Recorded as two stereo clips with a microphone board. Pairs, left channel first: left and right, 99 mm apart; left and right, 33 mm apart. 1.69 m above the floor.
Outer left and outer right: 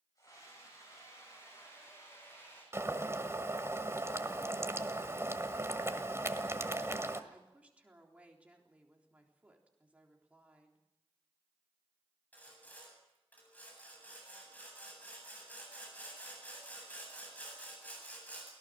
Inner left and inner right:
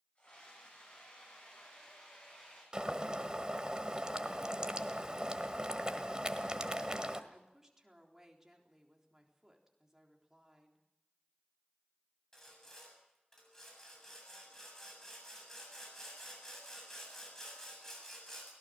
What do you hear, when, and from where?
0.1 s a scream: 40° left (ahead or behind), 9.5 m; by 2.6 s 35° left (ahead or behind), 7 m
2.7 s boiling: 30° right (ahead or behind), 1.6 m
7.3 s a woman speaking: 15° right (ahead or behind), 3.5 m
12.3 s sawing: 15° left (ahead or behind), 8 m